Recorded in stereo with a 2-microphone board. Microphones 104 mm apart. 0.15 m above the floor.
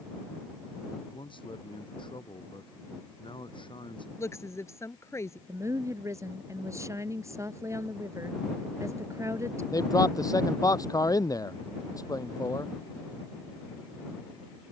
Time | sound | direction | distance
1.0 | a man speaking | 50° left (ahead or behind) | ?
4.2 | a woman speaking | 25° left (ahead or behind) | ?
5.5 | a woman speaking | 30° right (ahead or behind) | ?
9.7 | a man speaking | 35° left (ahead or behind) | ?